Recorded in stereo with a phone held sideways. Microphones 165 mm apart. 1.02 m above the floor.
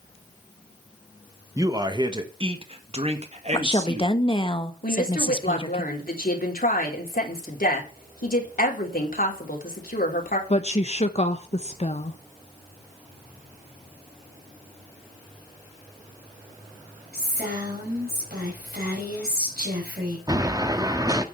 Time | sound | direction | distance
1.6 | a man speaking | 20° right (ahead or behind) | 1.2 m
3.5 | a woman speaking | 30° left (ahead or behind) | 1.1 m
4.8 | a woman speaking | 65° left (ahead or behind) | 3.5 m
10.5 | a woman speaking | 45° left (ahead or behind) | 0.8 m
17.1 | a woman speaking | 75° right (ahead or behind) | 4.5 m
20.3 | an explosion | 25° right (ahead or behind) | 1.1 m